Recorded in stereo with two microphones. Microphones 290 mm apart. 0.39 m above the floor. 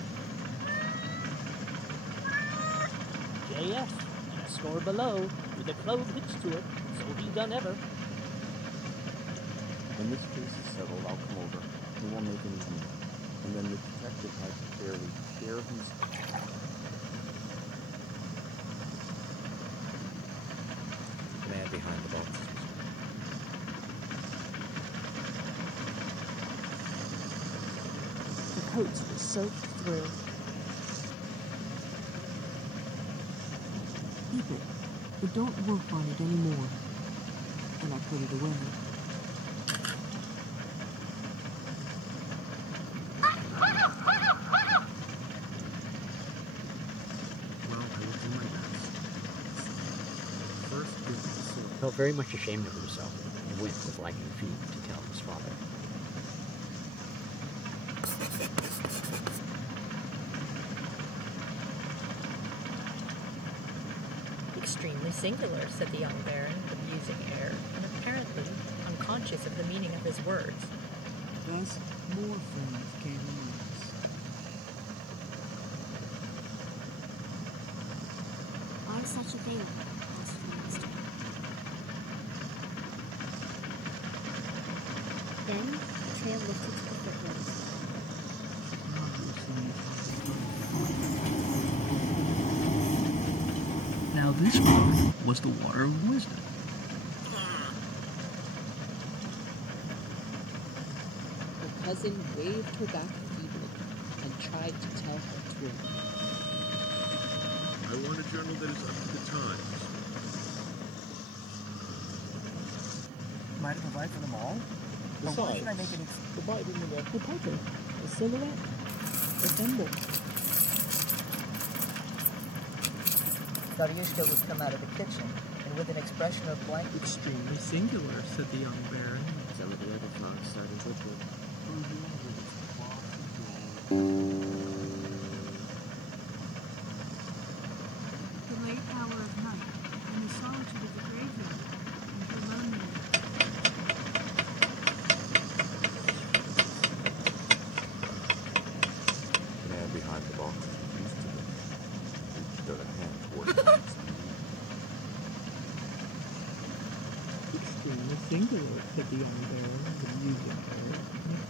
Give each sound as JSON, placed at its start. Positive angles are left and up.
{"t": 0.6, "sound": "a cat meowing", "side_deg": 30}
{"t": 3.5, "sound": "a man speaking", "side_deg": -5}
{"t": 10.0, "sound": "a man speaking", "side_deg": -10}
{"t": 16.0, "sound": "a splash", "side_deg": -30}
{"t": 21.4, "sound": "a man speaking", "side_deg": -35}
{"t": 28.6, "sound": "a woman speaking", "side_deg": -15}
{"t": 34.3, "sound": "a woman speaking", "side_deg": -20}
{"t": 39.7, "sound": "a camera shutter", "side_deg": -55}
{"t": 43.2, "sound": "a scream", "side_deg": -75}
{"t": 47.7, "sound": "a man speaking", "side_deg": -60}
{"t": 51.8, "sound": "a man speaking", "side_deg": -5}
{"t": 58.0, "sound": "writing", "side_deg": -50}
{"t": 64.6, "sound": "a woman speaking", "side_deg": -45}
{"t": 71.4, "sound": "a woman speaking", "side_deg": -25}
{"t": 74.0, "sound": "a pop", "side_deg": 85}
{"t": 78.9, "sound": "a woman speaking", "side_deg": -65}
{"t": 85.5, "sound": "a woman speaking", "side_deg": -40}
{"t": 88.7, "sound": "a man speaking", "side_deg": -70}
{"t": 90.1, "sound": "a sliding door", "side_deg": 25}
{"t": 94.1, "sound": "a man speaking", "side_deg": 55}
{"t": 97.2, "sound": "a man speaking", "side_deg": -45}
{"t": 101.6, "sound": "a woman speaking", "side_deg": 30}
{"t": 105.8, "sound": "a violin", "side_deg": -50}
{"t": 107.9, "sound": "a man speaking", "side_deg": 45}
{"t": 113.6, "sound": "a man speaking", "side_deg": 5}
{"t": 115.2, "sound": "a man speaking", "side_deg": 25}
{"t": 117.1, "sound": "a woman speaking", "side_deg": -20}
{"t": 118.9, "sound": "keys jangling", "side_deg": 60}
{"t": 123.8, "sound": "a man speaking", "side_deg": 15}
{"t": 126.9, "sound": "a woman speaking", "side_deg": 70}
{"t": 129.5, "sound": "a man speaking", "side_deg": 55}
{"t": 131.7, "sound": "a man speaking", "side_deg": 20}
{"t": 133.9, "sound": "a guitar", "side_deg": 20}
{"t": 138.5, "sound": "a woman speaking", "side_deg": -70}
{"t": 143.1, "sound": "ticking", "side_deg": -25}
{"t": 149.6, "sound": "a man speaking", "side_deg": 10}
{"t": 153.5, "sound": "a giggle", "side_deg": -65}
{"t": 157.5, "sound": "a woman speaking", "side_deg": 65}